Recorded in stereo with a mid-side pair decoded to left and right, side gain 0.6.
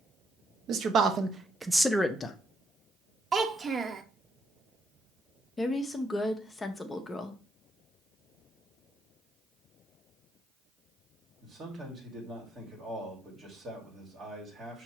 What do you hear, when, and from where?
0.7 s a man speaking: 50° right, 1.0 m; by 2.4 s 40° left, 0.6 m
3.3 s a child speaking: 25° right, 0.7 m
5.6 s a woman speaking: 20° left, 0.8 m
11.4 s a man speaking: 35° right, 1.8 m